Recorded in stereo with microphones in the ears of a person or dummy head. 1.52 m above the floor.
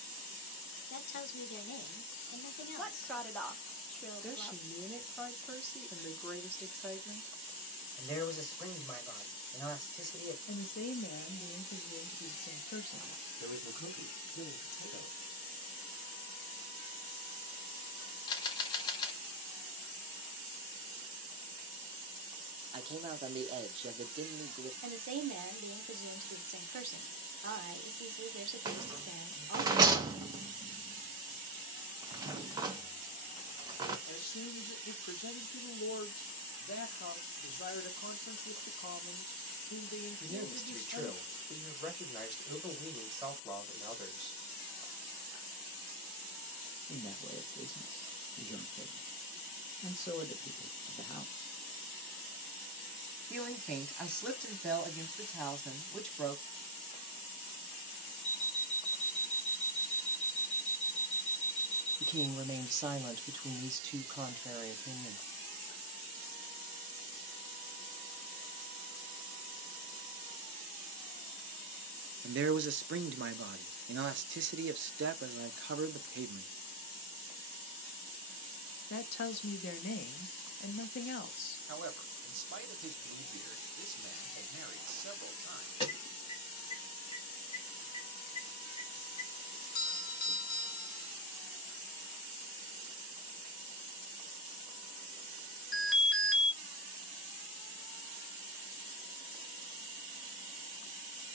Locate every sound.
0.9 s a woman speaking: 65° left (ahead or behind), 0.9 m
2.8 s a woman speaking: 10° left (ahead or behind), 0.9 m
4.2 s a woman speaking: 15° left (ahead or behind), 1.0 m
8.0 s a man speaking: 10° left (ahead or behind), 1.3 m
10.5 s a woman speaking: 60° left (ahead or behind), 0.6 m
13.4 s a man speaking: 75° left (ahead or behind), 1.2 m
18.3 s a camera shutter: 25° left (ahead or behind), 0.6 m
22.7 s a man speaking: 35° right (ahead or behind), 0.5 m
24.8 s a woman speaking: 40° right (ahead or behind), 0.9 m
28.6 s a rattle: 15° right (ahead or behind), 0.6 m
34.1 s a man speaking: 75° left (ahead or behind), 0.9 m
40.2 s a man speaking: 5° left (ahead or behind), 1.3 m
46.9 s a man speaking: 30° left (ahead or behind), 0.6 m
53.3 s a man speaking: centre (ahead or behind), 1.2 m
58.2 s an alarm clock: 5° left (ahead or behind), 1.4 m
62.0 s a woman speaking: 20° right (ahead or behind), 0.8 m
72.2 s a man speaking: 60° right (ahead or behind), 0.5 m
78.9 s a woman speaking: 70° left (ahead or behind), 0.6 m
81.7 s a man speaking: 80° right, 1.0 m
85.8 s an alarm: 30° left (ahead or behind), 1.3 m
89.5 s a doorbell: 50° left (ahead or behind), 0.6 m
95.7 s an alarm: 5° right (ahead or behind), 1.1 m